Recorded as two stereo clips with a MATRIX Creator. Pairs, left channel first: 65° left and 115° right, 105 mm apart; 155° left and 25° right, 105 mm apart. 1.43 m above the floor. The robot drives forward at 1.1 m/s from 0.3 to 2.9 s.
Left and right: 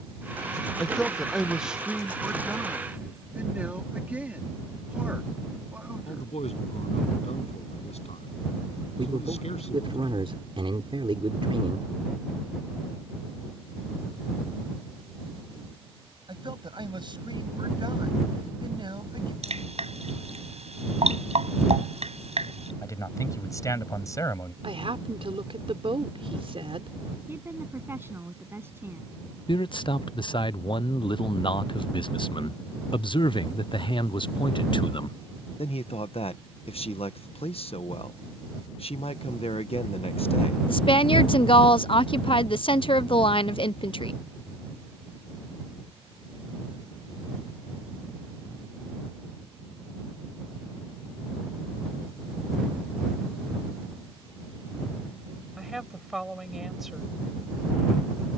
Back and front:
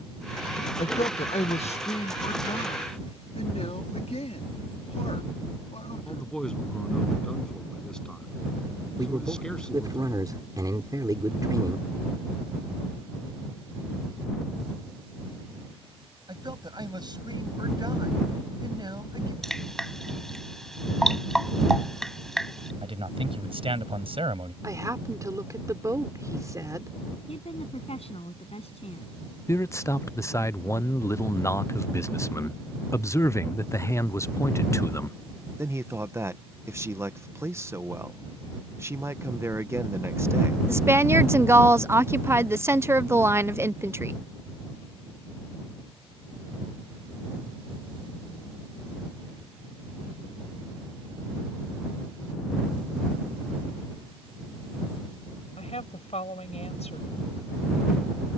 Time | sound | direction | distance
0.8 | a man speaking | 150° left | ?
6.1 | a man speaking | 75° left | ?
9.0 | a man speaking | 75° right | ?
16.3 | a man speaking | 70° right | ?
19.4 | dripping | 115° right | ?
22.8 | a man speaking | 10° left | ?
24.6 | a woman speaking | 80° right | ?
27.3 | a woman speaking | straight behind | ?
29.5 | a man speaking | 100° left | ?
35.6 | a man speaking | 45° left | ?
40.7 | a woman speaking | 40° left | ?
55.6 | a woman speaking | 160° left | ?